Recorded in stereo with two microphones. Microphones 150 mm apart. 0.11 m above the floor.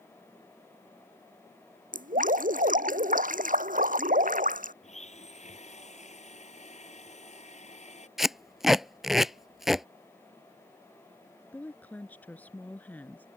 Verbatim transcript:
Billy clenched her small hands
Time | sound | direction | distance
1.9 | dripping | 65° right (ahead or behind) | ?
4.8 | a blender | 50° left (ahead or behind) | ?
8.2 | tape being pulled | centre (ahead or behind) | ?
11.5 | a woman speaking | 10° left (ahead or behind) | ?